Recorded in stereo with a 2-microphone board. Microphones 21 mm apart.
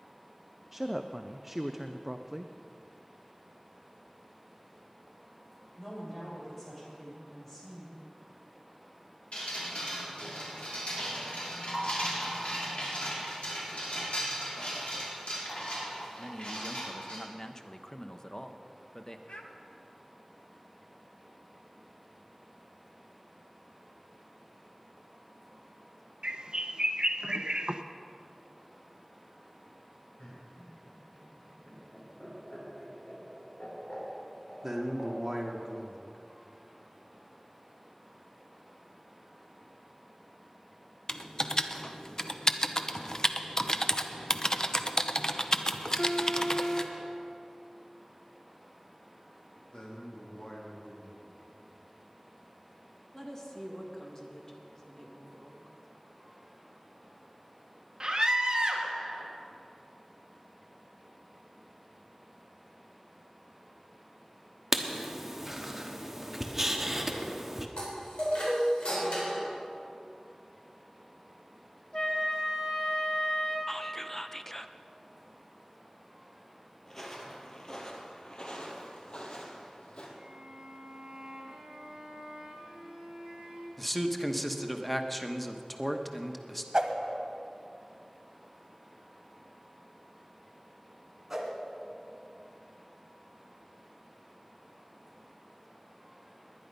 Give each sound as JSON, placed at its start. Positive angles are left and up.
{"t": 0.7, "sound": "a woman speaking", "side_deg": -10, "distance_m": 0.5}
{"t": 5.8, "sound": "a woman speaking", "side_deg": 20, "distance_m": 6.5}
{"t": 9.3, "sound": "dripping", "side_deg": 70, "distance_m": 4.5}
{"t": 16.2, "sound": "a man speaking", "side_deg": 25, "distance_m": 0.9}
{"t": 19.3, "sound": "a child speaking", "side_deg": 75, "distance_m": 1.9}
{"t": 26.2, "sound": "a bird", "side_deg": -50, "distance_m": 0.6}
{"t": 30.2, "sound": "laughter", "side_deg": 70, "distance_m": 5.5}
{"t": 34.6, "sound": "a man speaking", "side_deg": -20, "distance_m": 1.0}
{"t": 41.1, "sound": "typing on a keyboard", "side_deg": 30, "distance_m": 0.7}
{"t": 46.0, "sound": "an alarm", "side_deg": 20, "distance_m": 0.8}
{"t": 49.7, "sound": "a man speaking", "side_deg": 50, "distance_m": 3.0}
{"t": 53.1, "sound": "a woman speaking", "side_deg": 25, "distance_m": 2.0}
{"t": 58.0, "sound": "a scream", "side_deg": -35, "distance_m": 2.0}
{"t": 64.7, "sound": "writing", "side_deg": -10, "distance_m": 1.1}
{"t": 67.8, "sound": "a chime", "side_deg": 60, "distance_m": 4.5}
{"t": 71.9, "sound": "a flute", "side_deg": 35, "distance_m": 4.0}
{"t": 73.7, "sound": "whispering", "side_deg": 20, "distance_m": 0.5}
{"t": 76.9, "sound": "footsteps", "side_deg": 20, "distance_m": 1.8}
{"t": 80.2, "sound": "a violin", "side_deg": -50, "distance_m": 3.0}
{"t": 83.8, "sound": "a man speaking", "side_deg": 5, "distance_m": 1.0}
{"t": 86.7, "sound": "a whoosh", "side_deg": -40, "distance_m": 1.2}
{"t": 91.3, "sound": "a whoosh", "side_deg": -15, "distance_m": 2.0}